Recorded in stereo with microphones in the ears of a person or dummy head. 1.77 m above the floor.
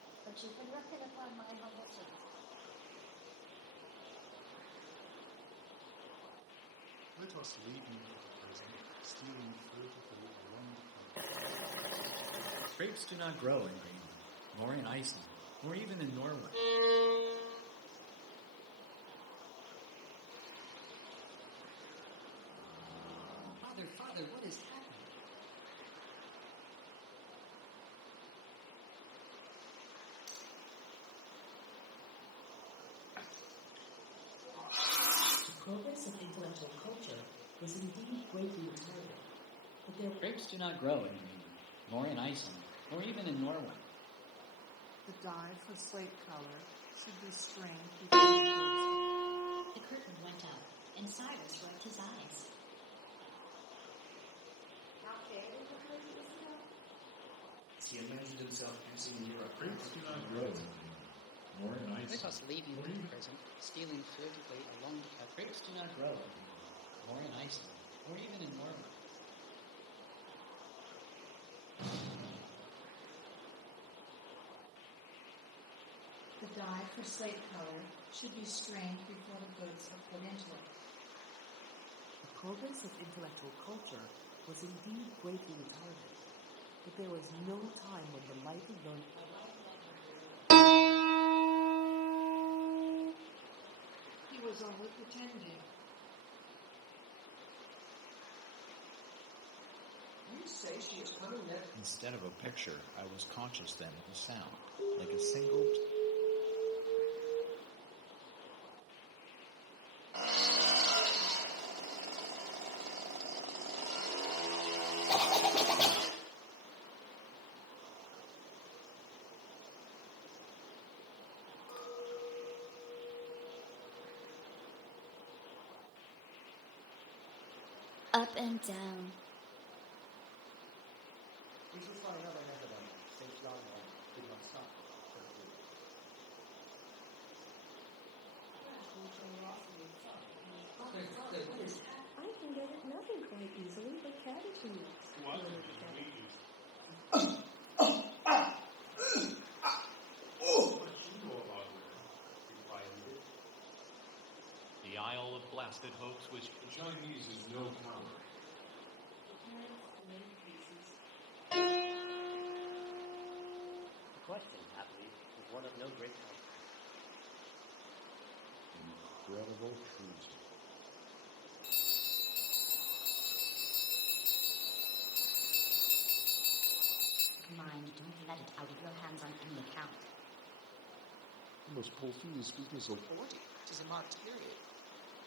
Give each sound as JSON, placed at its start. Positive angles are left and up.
{"t": 0.2, "sound": "a woman speaking", "side_deg": -20, "distance_m": 1.3}
{"t": 7.2, "sound": "a man speaking", "side_deg": -85, "distance_m": 0.8}
{"t": 11.2, "sound": "boiling", "side_deg": -10, "distance_m": 1.0}
{"t": 12.8, "sound": "a man speaking", "side_deg": -50, "distance_m": 0.7}
{"t": 16.5, "sound": "a violin", "side_deg": -25, "distance_m": 1.2}
{"t": 20.3, "sound": "singing", "side_deg": -15, "distance_m": 2.5}
{"t": 23.6, "sound": "a man speaking", "side_deg": -65, "distance_m": 1.4}
{"t": 30.3, "sound": "a finger snap", "side_deg": 5, "distance_m": 2.0}
{"t": 33.2, "sound": "a running tap", "side_deg": -5, "distance_m": 1.6}
{"t": 35.5, "sound": "a woman speaking", "side_deg": 30, "distance_m": 1.7}
{"t": 40.2, "sound": "a man speaking", "side_deg": 25, "distance_m": 0.9}
{"t": 45.1, "sound": "a woman speaking", "side_deg": -15, "distance_m": 0.7}
{"t": 48.1, "sound": "a piano", "side_deg": 5, "distance_m": 1.1}
{"t": 49.7, "sound": "a woman speaking", "side_deg": -30, "distance_m": 1.8}
{"t": 55.0, "sound": "a woman speaking", "side_deg": 35, "distance_m": 1.3}
{"t": 57.8, "sound": "a man speaking", "side_deg": -45, "distance_m": 2.0}
{"t": 59.6, "sound": "a man speaking", "side_deg": 40, "distance_m": 1.7}
{"t": 62.1, "sound": "a man speaking", "side_deg": 50, "distance_m": 0.5}
{"t": 65.4, "sound": "a man speaking", "side_deg": -55, "distance_m": 1.5}
{"t": 71.8, "sound": "an explosion", "side_deg": -75, "distance_m": 3.0}
{"t": 76.4, "sound": "a woman speaking", "side_deg": 25, "distance_m": 3.0}
{"t": 82.2, "sound": "a woman speaking", "side_deg": -10, "distance_m": 0.7}
{"t": 89.1, "sound": "a woman speaking", "side_deg": -70, "distance_m": 2.0}
{"t": 90.5, "sound": "a piano", "side_deg": -70, "distance_m": 0.5}
{"t": 94.3, "sound": "a woman speaking", "side_deg": 25, "distance_m": 1.7}
{"t": 100.3, "sound": "a man speaking", "side_deg": -25, "distance_m": 3.0}
{"t": 101.7, "sound": "a man speaking", "side_deg": -35, "distance_m": 0.6}
{"t": 104.8, "sound": "an alarm", "side_deg": -50, "distance_m": 2.5}
{"t": 110.1, "sound": "a drill", "side_deg": -45, "distance_m": 3.0}
{"t": 115.1, "sound": "a zipper", "side_deg": 5, "distance_m": 1.6}
{"t": 121.7, "sound": "a clink", "side_deg": 25, "distance_m": 0.9}
{"t": 128.1, "sound": "a woman speaking", "side_deg": 0, "distance_m": 0.6}
{"t": 131.7, "sound": "a man speaking", "side_deg": -40, "distance_m": 1.7}
{"t": 138.6, "sound": "a woman speaking", "side_deg": -20, "distance_m": 6.5}
{"t": 140.8, "sound": "a man speaking", "side_deg": -25, "distance_m": 6.0}
{"t": 142.2, "sound": "a woman speaking", "side_deg": 15, "distance_m": 0.8}
{"t": 145.2, "sound": "a man speaking", "side_deg": -15, "distance_m": 2.5}
{"t": 147.1, "sound": "a shout", "side_deg": -10, "distance_m": 2.5}
{"t": 150.8, "sound": "a man speaking", "side_deg": 10, "distance_m": 2.5}
{"t": 154.8, "sound": "a man speaking", "side_deg": -5, "distance_m": 0.9}
{"t": 156.6, "sound": "a man speaking", "side_deg": -5, "distance_m": 5.5}
{"t": 159.3, "sound": "a woman speaking", "side_deg": 15, "distance_m": 4.5}
{"t": 161.5, "sound": "a piano", "side_deg": 5, "distance_m": 5.5}
{"t": 164.2, "sound": "a man speaking", "side_deg": 10, "distance_m": 0.9}
{"t": 168.7, "sound": "a man speaking", "side_deg": -30, "distance_m": 0.7}
{"t": 171.6, "sound": "a bell", "side_deg": 40, "distance_m": 0.8}
{"t": 177.4, "sound": "a woman speaking", "side_deg": 5, "distance_m": 0.8}
{"t": 181.7, "sound": "a man speaking", "side_deg": -25, "distance_m": 0.5}
{"t": 183.1, "sound": "a woman speaking", "side_deg": -85, "distance_m": 0.8}